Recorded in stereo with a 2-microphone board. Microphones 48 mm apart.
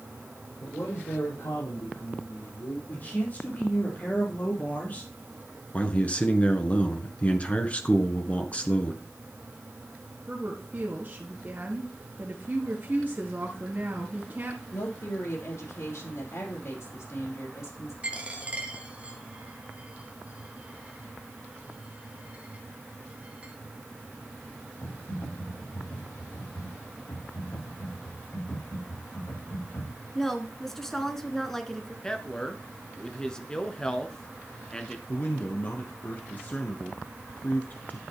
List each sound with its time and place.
0.6 s a man speaking: 75° left (ahead or behind), 5.5 m
2.9 s a man speaking: 40° left (ahead or behind), 5 m
5.7 s a man speaking: 25° left (ahead or behind), 1.5 m
10.3 s a woman speaking: 40° right (ahead or behind), 1.8 m
14.7 s a woman speaking: 75° left (ahead or behind), 4.5 m
18.0 s a dropped coin: 25° right (ahead or behind), 1.9 m
24.8 s typing on a keyboard: 65° left (ahead or behind), 6.5 m
30.1 s a woman speaking: 5° left (ahead or behind), 1.3 m
32.0 s a man speaking: 15° left (ahead or behind), 1.1 m
35.1 s a man speaking: 35° left (ahead or behind), 1.3 m